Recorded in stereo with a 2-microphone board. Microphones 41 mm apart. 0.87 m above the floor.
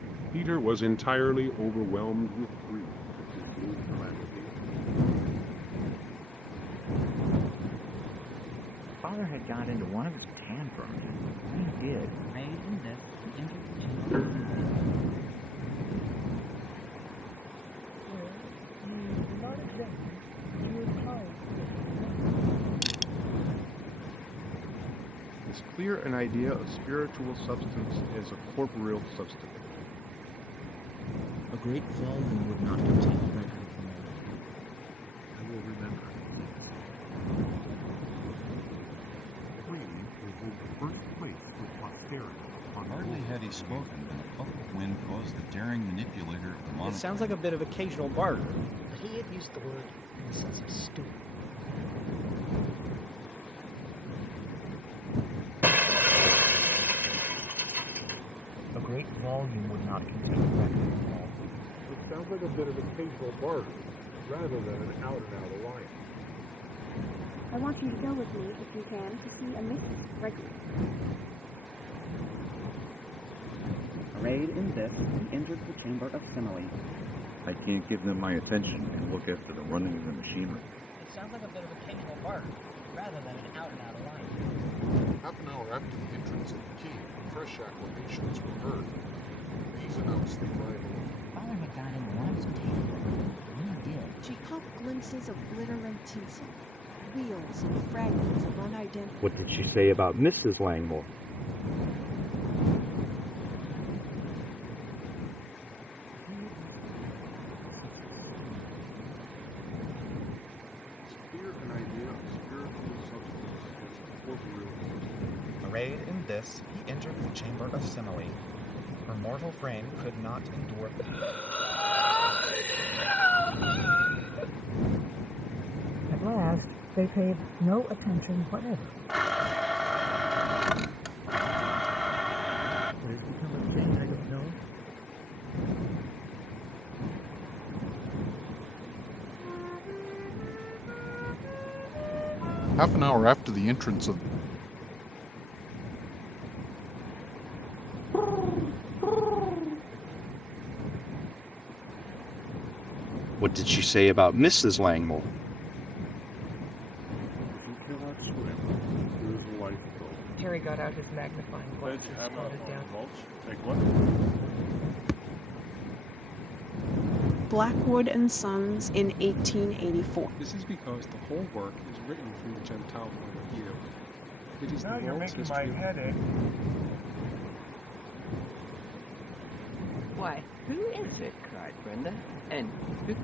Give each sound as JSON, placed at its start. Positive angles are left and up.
{"t": 0.3, "sound": "a man speaking", "side_deg": -45}
{"t": 9.0, "sound": "a man speaking", "side_deg": -55}
{"t": 12.2, "sound": "a man speaking", "side_deg": 35}
{"t": 14.1, "sound": "a piano", "side_deg": -25}
{"t": 18.1, "sound": "a man speaking", "side_deg": 45}
{"t": 22.8, "sound": "crushing", "side_deg": 0}
{"t": 25.5, "sound": "a man speaking", "side_deg": -25}
{"t": 31.5, "sound": "a man speaking", "side_deg": -5}
{"t": 35.4, "sound": "a man speaking", "side_deg": 50}
{"t": 39.7, "sound": "a man speaking", "side_deg": 75}
{"t": 42.9, "sound": "a man speaking", "side_deg": -15}
{"t": 46.8, "sound": "a man speaking", "side_deg": -5}
{"t": 48.9, "sound": "a man speaking", "side_deg": -20}
{"t": 55.6, "sound": "breaking glass", "side_deg": -50}
{"t": 58.8, "sound": "a man speaking", "side_deg": -45}
{"t": 61.9, "sound": "a man speaking", "side_deg": -60}
{"t": 67.5, "sound": "a woman speaking", "side_deg": 65}
{"t": 74.1, "sound": "a man speaking", "side_deg": -55}
{"t": 77.5, "sound": "a man speaking", "side_deg": -60}
{"t": 81.0, "sound": "a man speaking", "side_deg": -20}
{"t": 85.2, "sound": "a man speaking", "side_deg": 10}
{"t": 91.3, "sound": "a man speaking", "side_deg": 5}
{"t": 94.2, "sound": "a woman speaking", "side_deg": 15}
{"t": 99.2, "sound": "a man speaking", "side_deg": -50}
{"t": 106.1, "sound": "a man speaking", "side_deg": -70}
{"t": 111.0, "sound": "a man speaking", "side_deg": 15}
{"t": 115.6, "sound": "a man speaking", "side_deg": 20}
{"t": 121.0, "sound": "breathing", "side_deg": 30}
{"t": 126.1, "sound": "a woman speaking", "side_deg": -80}
{"t": 129.1, "sound": "a blender", "side_deg": -15}
{"t": 133.0, "sound": "a man speaking", "side_deg": -70}
{"t": 139.4, "sound": "a flute", "side_deg": 20}
{"t": 142.8, "sound": "a man speaking", "side_deg": 5}
{"t": 148.1, "sound": "a bird", "side_deg": 40}
{"t": 153.4, "sound": "a man speaking", "side_deg": -20}
{"t": 157.5, "sound": "a man speaking", "side_deg": 65}
{"t": 160.4, "sound": "a woman speaking", "side_deg": 35}
{"t": 161.8, "sound": "hammering", "side_deg": -5}
{"t": 167.5, "sound": "a woman speaking", "side_deg": 5}
{"t": 170.4, "sound": "a man speaking", "side_deg": -20}
{"t": 174.8, "sound": "a man speaking", "side_deg": -60}
{"t": 180.2, "sound": "a woman speaking", "side_deg": 30}